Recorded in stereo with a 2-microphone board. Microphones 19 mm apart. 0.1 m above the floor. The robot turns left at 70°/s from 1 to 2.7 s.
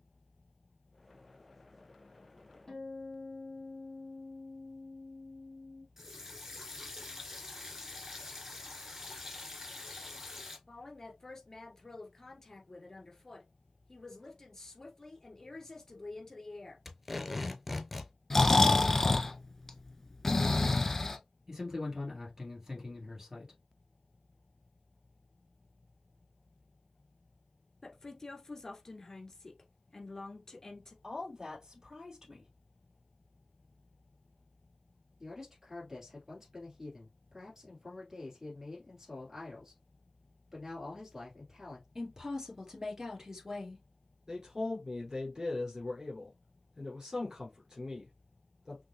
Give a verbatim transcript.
Following that first mad thrill of contact with it underfoot, he was lifted swiftly and irresistibly into the air. He simply went on acting and thinking in her sight. But Frithjof was often homesick and longed to enter. All that surprised me. The artist who carved this had once been a heathen. Perhaps in former days he had made and sold idols. But now all his life and talent. Impossible to make out his way. They told me they did as they were able, and it was some comfort to me that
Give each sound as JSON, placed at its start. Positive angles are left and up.
{"t": 2.7, "sound": "a guitar", "side_deg": 35, "distance_m": 2.0}
{"t": 6.0, "sound": "a running tap", "side_deg": -20, "distance_m": 1.1}
{"t": 10.7, "sound": "a woman speaking", "side_deg": 30, "distance_m": 1.8}
{"t": 16.9, "sound": "tape being pulled", "side_deg": -5, "distance_m": 0.6}
{"t": 18.3, "sound": "snoring", "side_deg": 20, "distance_m": 0.7}
{"t": 21.5, "sound": "a man speaking", "side_deg": -30, "distance_m": 1.8}
{"t": 27.8, "sound": "a woman speaking", "side_deg": 30, "distance_m": 1.3}
{"t": 31.0, "sound": "a woman speaking", "side_deg": -40, "distance_m": 3.0}
{"t": 35.2, "sound": "a man speaking", "side_deg": -25, "distance_m": 2.0}
{"t": 42.0, "sound": "a woman speaking", "side_deg": -30, "distance_m": 1.6}
{"t": 44.3, "sound": "a man speaking", "side_deg": -30, "distance_m": 1.5}